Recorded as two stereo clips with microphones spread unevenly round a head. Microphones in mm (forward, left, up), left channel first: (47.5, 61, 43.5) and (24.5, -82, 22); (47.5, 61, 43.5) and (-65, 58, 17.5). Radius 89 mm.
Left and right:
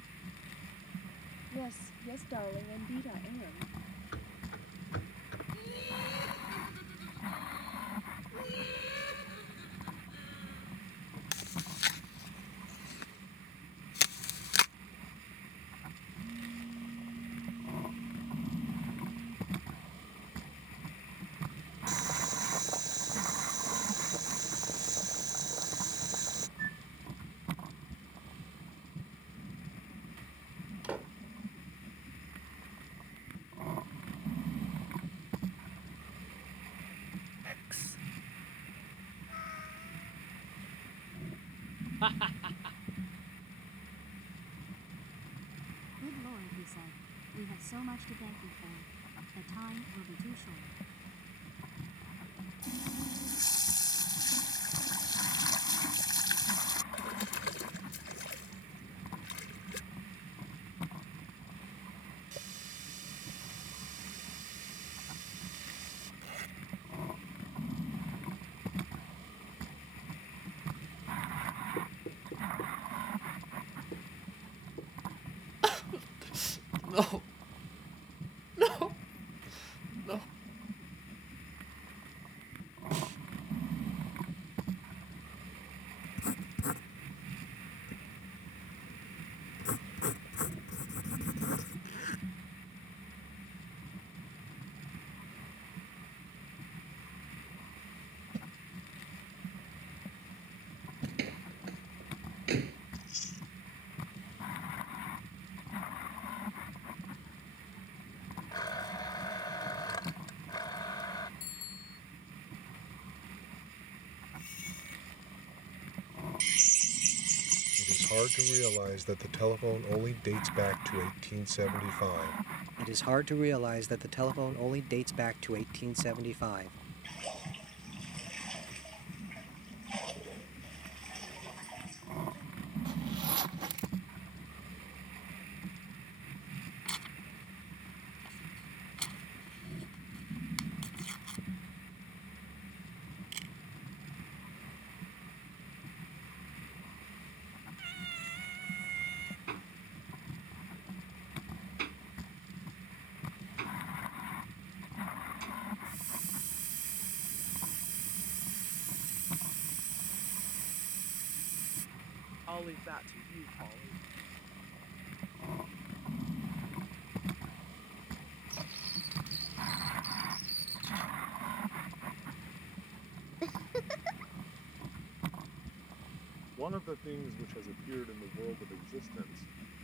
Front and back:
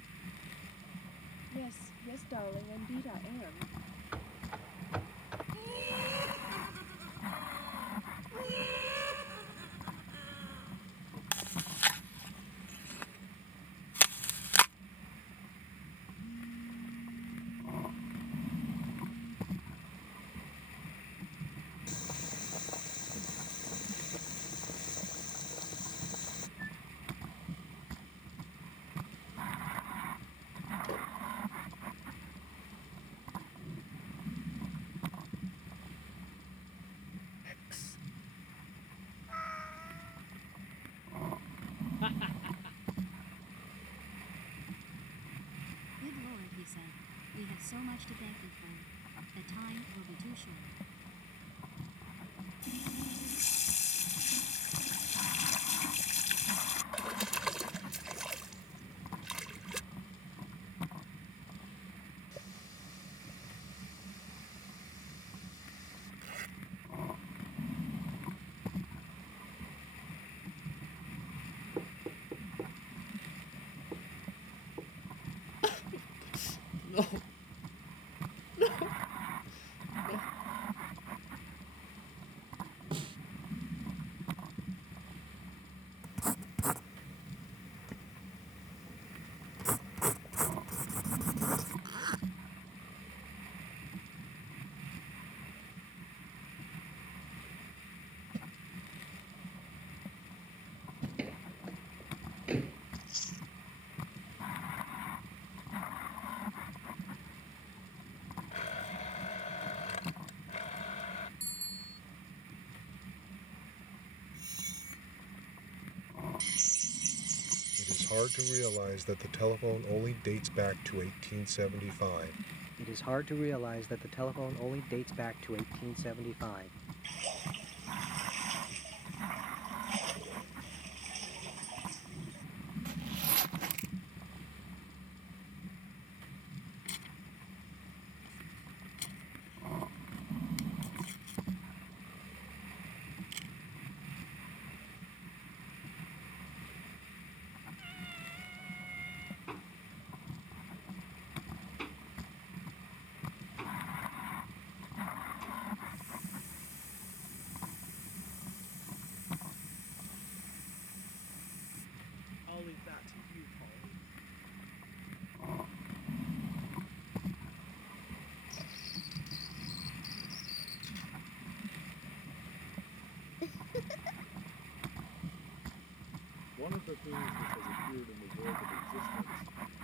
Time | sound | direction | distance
1.5 | a woman speaking | 10° left | ?
4.1 | running footsteps | 105° left | ?
5.5 | laughter | 110° left | ?
11.3 | chewing | 80° left | ?
16.2 | a phone buzzing | 15° right | ?
21.9 | boiling | 55° right | ?
26.6 | a flute | 80° right | ?
30.8 | a door slam | 20° right | ?
37.4 | whispering | 25° right | ?
39.3 | a cat meowing | 75° left | ?
42.0 | laughter | 50° right | ?
46.0 | a woman speaking | 175° right | ?
52.6 | a running tap | 20° left | ?
56.9 | a splash | 95° left | ?
62.3 | a running tap | 65° right | ?
66.2 | a zipper | 155° right | ?
71.8 | knocking | 120° left | ?
75.6 | crying | 10° right | ?
82.9 | a snare drum | 135° right | ?
86.0 | writing | 90° left | ?
91.8 | a zipper | 130° left | ?
98.3 | a whoosh | 150° right | ?
101.0 | a door slam | 95° right | ?
103.0 | chewing | 45° left | ?
108.5 | a blender | 20° left | ?
111.4 | a bicycle bell | 120° left | ?
114.3 | a squeak | 125° left | ?
116.4 | a drill | 125° right | ?
117.8 | a man speaking | 150° right | ?
122.8 | a man speaking | 85° right | ?
127.0 | a splash | 165° left | ?
132.8 | a zipper | 165° right | ?
136.8 | tearing paper | 5° right | ?
143.3 | a camera shutter | 150° right | ?
147.8 | a cat meowing | 95° right | ?
149.5 | hammering | 85° right | ?
155.8 | a hiss | 70° right | ?
162.5 | a woman speaking | 25° right | ?
168.5 | cutlery clinking | 20° right | ?
173.4 | a giggle | 10° right | ?
176.6 | a man speaking | 15° right | ?